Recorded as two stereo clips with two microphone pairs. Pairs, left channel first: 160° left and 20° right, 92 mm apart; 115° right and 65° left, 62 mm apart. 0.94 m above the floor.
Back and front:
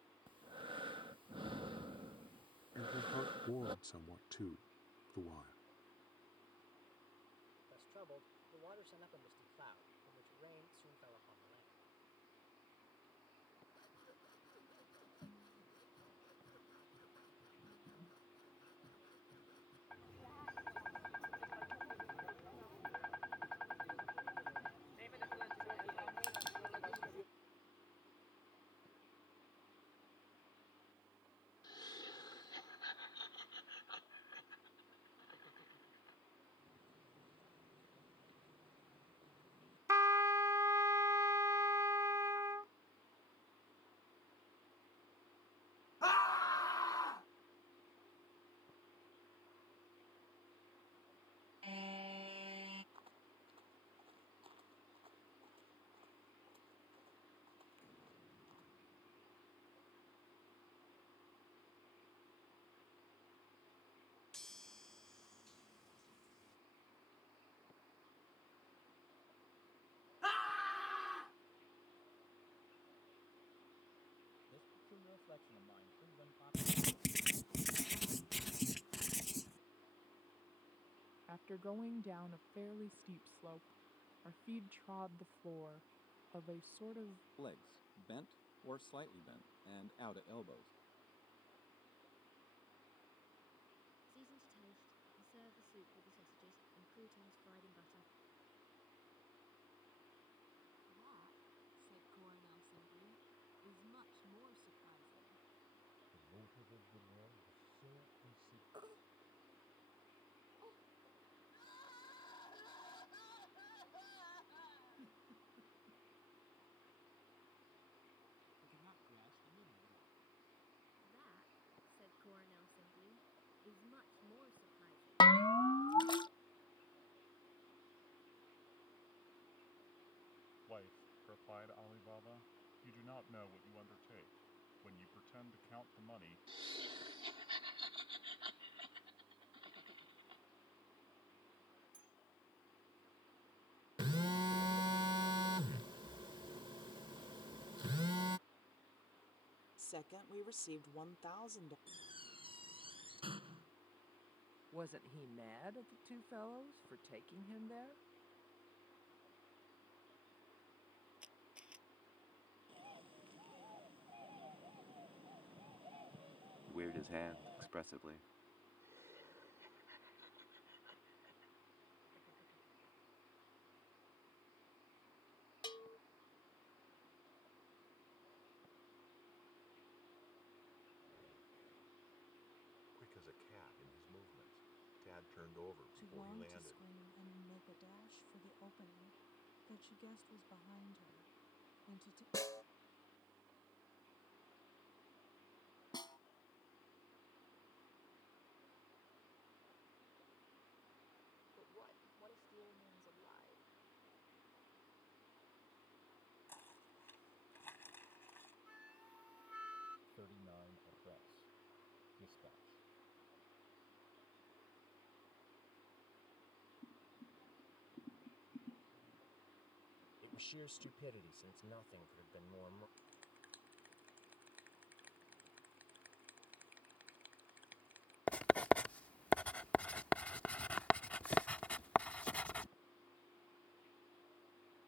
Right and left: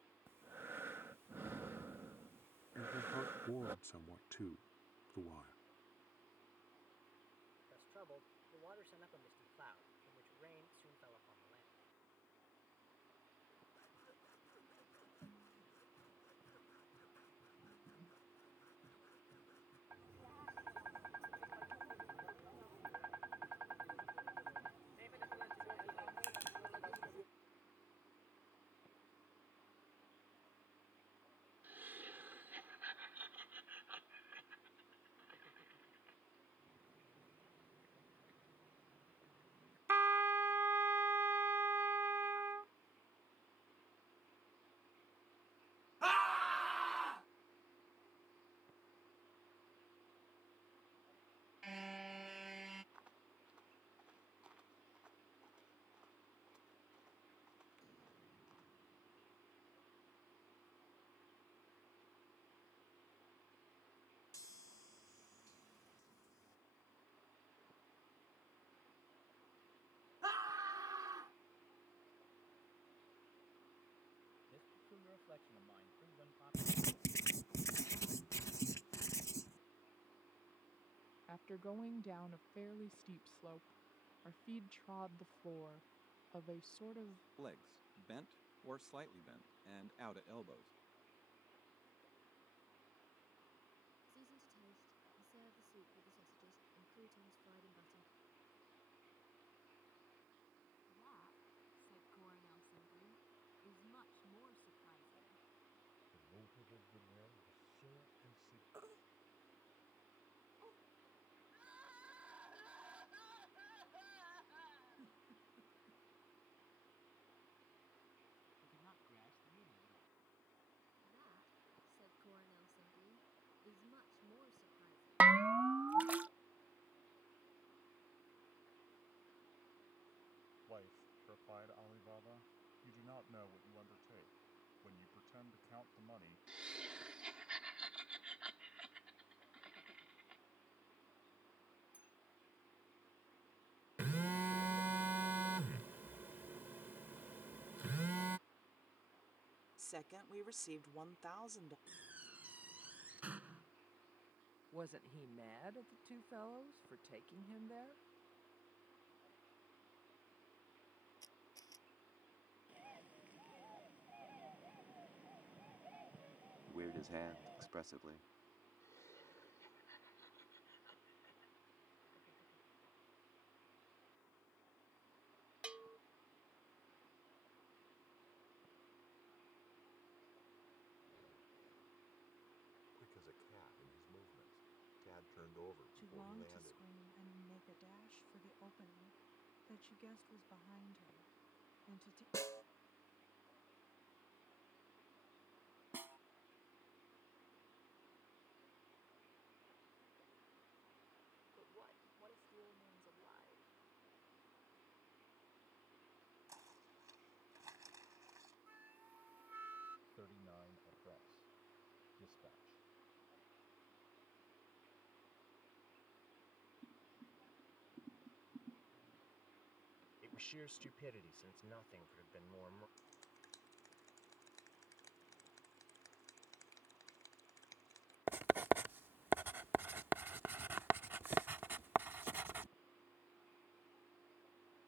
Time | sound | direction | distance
0.3 | breathing | 10° left | ?
2.8 | a man speaking | 160° right | ?
7.7 | a man speaking | 5° left | ?
13.8 | scissors | 160° right | ?
19.9 | tapping | 85° left | ?
26.2 | crushing | 170° right | ?
31.6 | laughter | 125° left | ?
36.6 | boiling | straight ahead | ?
39.9 | a trumpet | 25° left | ?
46.0 | a scream | 165° left | ?
51.6 | a car horn | 20° right | ?
52.9 | footsteps | 5° right | ?
57.8 | an explosion | 130° right | ?
64.3 | a chime | 115° right | ?
70.2 | a scream | 70° left | ?
74.5 | a man speaking | 130° left | ?
76.5 | writing | 105° right | ?
81.3 | a woman speaking | 60° right | ?
87.4 | a man speaking | 150° left | ?
94.1 | a woman speaking | 60° left | ?
100.9 | a woman speaking | 50° right | ?
106.1 | a man speaking | 20° right | ?
108.7 | a baby crying | 20° left | ?
111.5 | crying | 135° left | ?
115.0 | a giggle | 25° left | ?
118.6 | a man speaking | 45° right | ?
121.0 | a woman speaking | 55° left | ?
125.2 | a bell | 130° left | ?
130.7 | a man speaking | 85° left | ?
136.5 | laughter | 10° right | ?
141.9 | a bell | straight ahead | ?
144.0 | a phone buzzing | 10° left | ?
149.8 | a woman speaking | 160° left | ?
151.9 | a door slam | straight ahead | ?
154.7 | a woman speaking | 30° left | ?
161.2 | a camera shutter | 95° right | ?
162.7 | a bird | straight ahead | ?
166.7 | a man speaking | 50° left | ?
168.8 | laughter | 80° right | ?
175.6 | a bell | 135° left | ?
181.0 | breathing | 135° right | ?
182.9 | a man speaking | 115° right | ?
185.9 | a woman speaking | 175° left | ?
192.3 | a snare drum | 150° right | ?
195.9 | a snare drum | 120° left | ?
201.6 | a woman speaking | 115° left | ?
206.5 | knocking | 95° left | ?
208.7 | a flute | 45° left | ?
210.1 | a man speaking | 10° right | ?
216.8 | boiling | 150° left | ?
220.2 | a man speaking | 175° left | ?
223.0 | a finger snap | 90° right | ?
228.3 | writing | 95° left | ?